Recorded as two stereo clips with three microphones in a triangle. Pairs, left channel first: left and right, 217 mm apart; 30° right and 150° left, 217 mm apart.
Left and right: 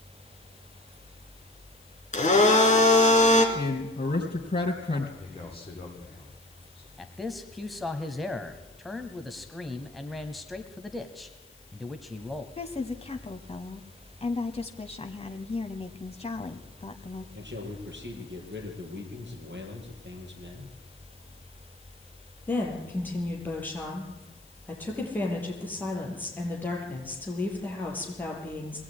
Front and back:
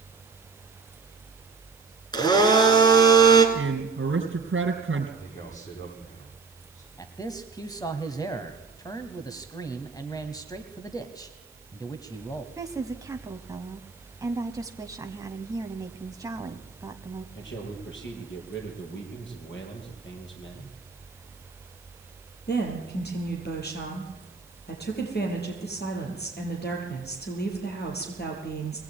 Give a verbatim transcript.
In aristocratic country, at this, Pew saw his error, turned with a scream, and ran straight for the ditch, into which he rolled. Chris is a capital fellow, and I just wish I had him here to make things jolly, thought the lady. And shall we proceed to get rid of the weepings and wailings of famous men? Then, continued Beauchamp, I took advantage of the silence and the darkness to leave the house without being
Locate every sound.
2.1 s a blender: 40° left, 3 m
3.5 s a man speaking: 145° left, 2.5 m
5.2 s a man speaking: 25° left, 9 m
7.0 s a man speaking: straight ahead, 1.4 m
12.6 s a woman speaking: 95° left, 1.1 m
17.4 s a man speaking: 60° right, 5.5 m
22.5 s a woman speaking: 10° left, 6 m